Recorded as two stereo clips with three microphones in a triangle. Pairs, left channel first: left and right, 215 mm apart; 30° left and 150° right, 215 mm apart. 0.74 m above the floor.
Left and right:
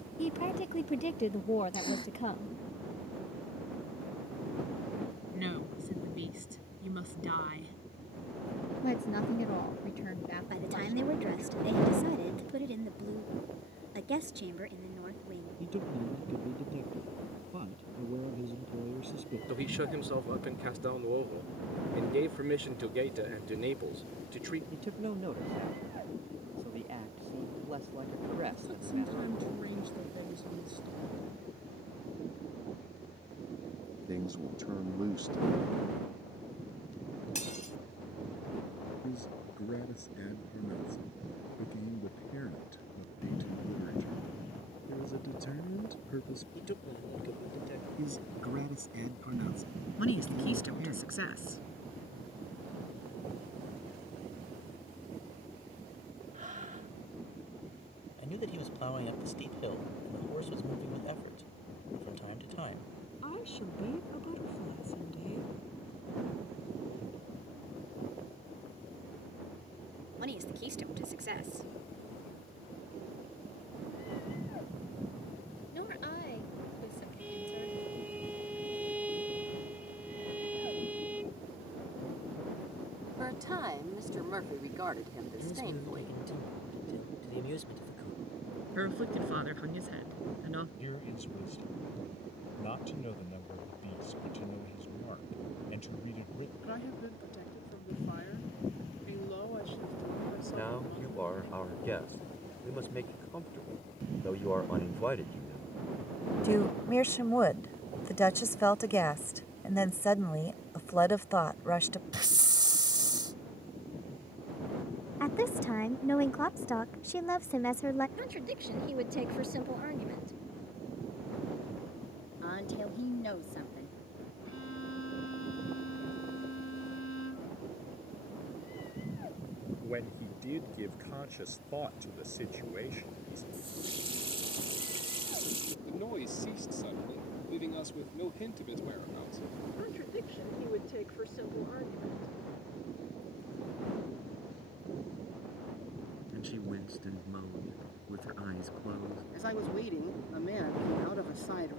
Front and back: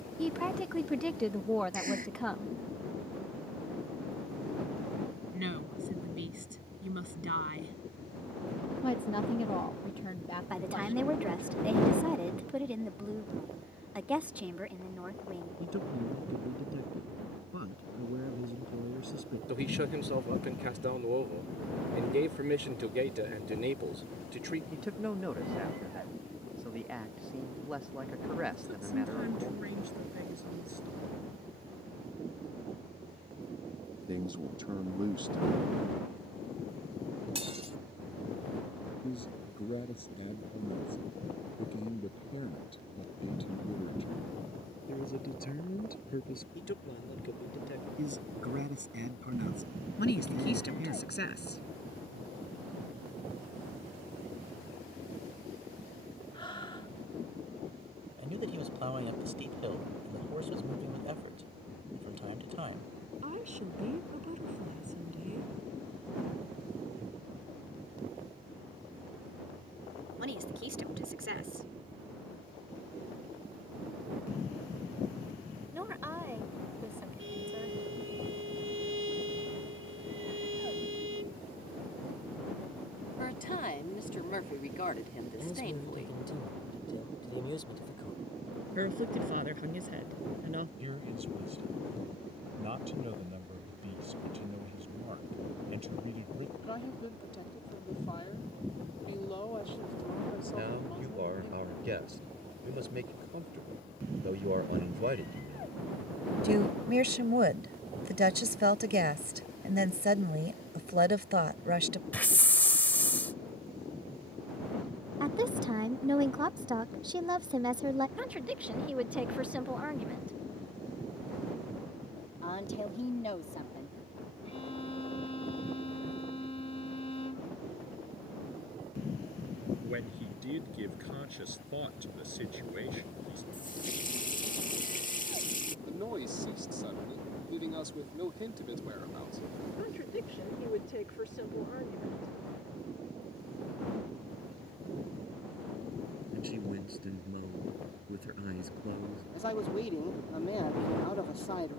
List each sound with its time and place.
0.2 s a woman speaking: 115° left
1.7 s a gasp: 160° left
5.3 s a woman speaking: 120° right
8.8 s a woman speaking: 85° left
10.5 s a woman speaking: 65° right
15.6 s a man speaking: 150° right
19.5 s a man speaking: 110° right
24.7 s a man speaking: 70° right
28.5 s a woman speaking: 160° right
34.1 s a man speaking: 125° right
37.4 s dishes clattering: 145° left
39.0 s a man speaking: 95° left
44.9 s a man speaking: 80° left
46.5 s a man speaking: 55° left
48.0 s a man speaking: 115° right
50.0 s a woman speaking: 70° left
56.3 s breathing: 40° right
58.2 s a man speaking: 150° left
63.2 s a woman speaking: 155° left
70.2 s a woman speaking: 125° right
75.7 s a woman speaking: 130° left
77.2 s a violin: 175° right
83.2 s a woman speaking: 20° right
85.4 s a man speaking: 100° left
88.8 s a woman speaking: 95° right
90.8 s a man speaking: 150° left
96.6 s a woman speaking: 95° left
100.5 s a man speaking: 170° left
106.4 s a woman speaking: 170° left
112.1 s a hiss: 45° right
115.2 s a woman speaking: 160° left
118.2 s a woman speaking: 65° right
122.4 s a woman speaking: 85° left
124.5 s a violin: 95° left
129.8 s a man speaking: 170° right
133.5 s a running tap: 25° right
135.8 s a man speaking: 145° left
139.8 s a woman speaking: 65° left
146.3 s a man speaking: 100° right
149.3 s a man speaking: 90° left